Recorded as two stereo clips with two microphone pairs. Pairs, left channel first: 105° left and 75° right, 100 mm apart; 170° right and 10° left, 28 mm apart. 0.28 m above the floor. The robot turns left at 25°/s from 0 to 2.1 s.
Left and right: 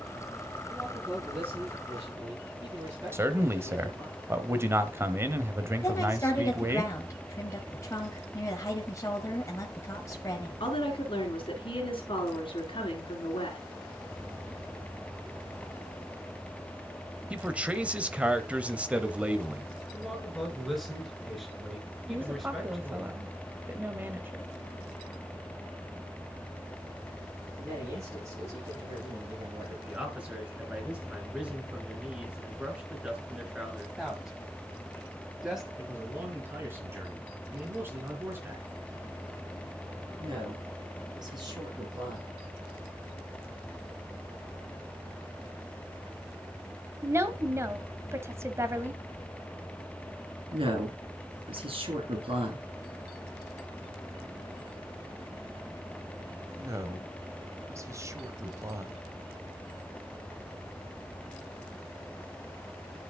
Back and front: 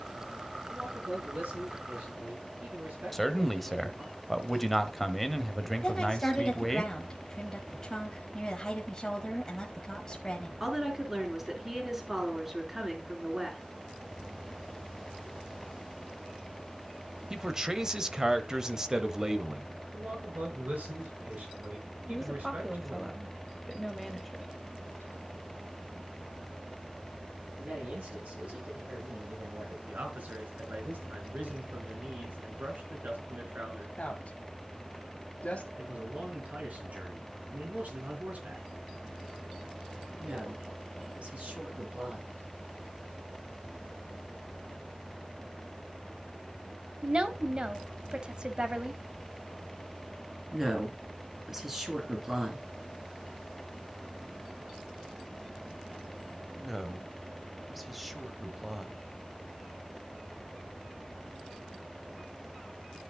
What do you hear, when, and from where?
0.7 s a man speaking: 15° left, 6.5 m; by 4.1 s 20° right, 6.5 m
3.1 s a man speaking: 85° right, 1.1 m
5.8 s a woman speaking: 130° left, 1.4 m
10.6 s a woman speaking: 85° left, 3.5 m
17.3 s a man speaking: 15° right, 1.0 m
19.9 s a man speaking: 15° left, 4.5 m
22.1 s a woman speaking: 80° right, 0.9 m
27.6 s a man speaking: 15° right, 6.5 m
29.9 s a man speaking: straight ahead, 4 m
34.0 s a woman speaking: 160° right, 1.4 m
35.8 s a man speaking: 10° right, 4 m
40.2 s a woman speaking: 30° right, 6.5 m
47.0 s a woman speaking: 30° right, 1.1 m
50.5 s a woman speaking: 70° right, 3 m
56.6 s a woman speaking: 75° right, 1.2 m